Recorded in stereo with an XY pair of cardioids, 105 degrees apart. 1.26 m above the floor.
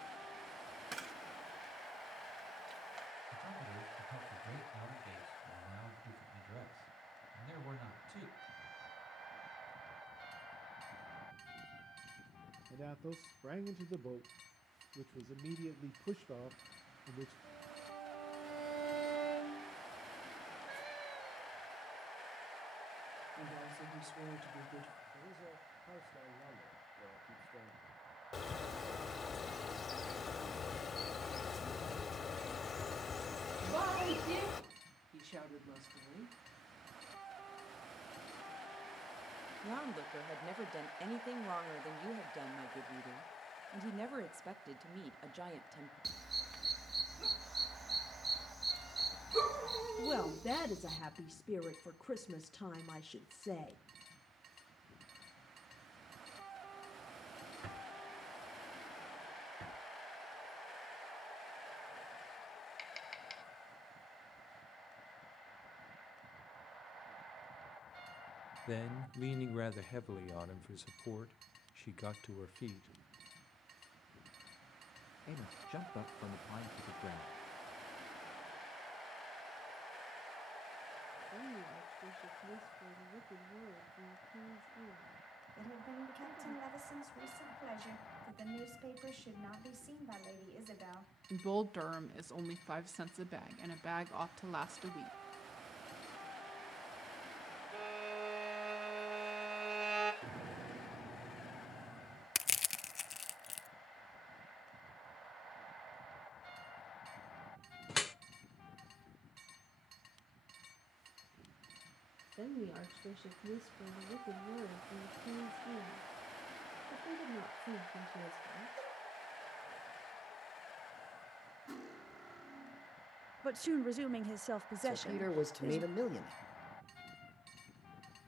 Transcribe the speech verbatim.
Photometers to help the great outer gates were now differently dressed, and there were not two. And Athos sprang into the boat, which was immediately pushed off, in which and also he swore to be good. There is a house down London where I keep staying. Bye, Dick! He shouted lustily. Roundlooker had never done anything wronger than you have done, my good reader, and he never expected to meet a giant tempest. Well, that is a happy spirit for Christmas time, I should say. Then, leaning rather heavily on him for support, she got to her feet. Amos jumped up from the pine to the ground. Only Archbishop whispered a wicked word from the king's ear. It had been Captain Levison's recent pleasure that the newspaper should not be seen by Lady Isabel. Bull Durham is only five cents a bag, and a bag ought to last a week. Then the Archbishop whispered a wicked word from the king's ear, but they did not sink into his heart. But soon resuming his self-possession, so Peter was to meet a millionaire.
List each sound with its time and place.
0.9 s a camera shutter: 30° right, 4.5 m
3.3 s a man speaking: 65° right, 7 m
8.3 s a trumpet: 55° right, 2.5 m
12.7 s a man speaking: 25° right, 0.9 m
17.4 s a violin: 70° right, 7 m
20.6 s a cat meowing: 55° right, 1.5 m
23.4 s a woman speaking: 60° right, 3.5 m
25.1 s a man speaking: 20° right, 2 m
28.3 s a bird: 40° left, 2 m
33.6 s a woman speaking: 55° right, 2.5 m
39.6 s a woman speaking: 20° right, 1.4 m
46.0 s a dog barking: 30° right, 4.5 m
50.0 s a woman speaking: 15° left, 1.5 m
57.6 s a drawer: 65° right, 7 m
62.8 s tapping: 20° left, 0.7 m
68.7 s a man speaking: 40° left, 0.8 m
75.3 s a man speaking: 65° left, 0.8 m
81.3 s a woman speaking: 15° right, 1.3 m
85.6 s a woman speaking: 55° right, 5.5 m
91.3 s a woman speaking: 25° right, 1.1 m
97.7 s a violin: 40° right, 5.5 m
100.2 s an explosion: 55° right, 4 m
102.3 s crushing: 40° left, 0.5 m
107.9 s dripping: 20° left, 0.6 m
112.4 s a woman speaking: 55° right, 1.9 m
118.8 s a cowbell: 65° right, 7.5 m
121.7 s cutlery clinking: 5° right, 3 m
123.4 s a woman speaking: 25° right, 0.5 m
124.8 s a man speaking: 5° left, 1.4 m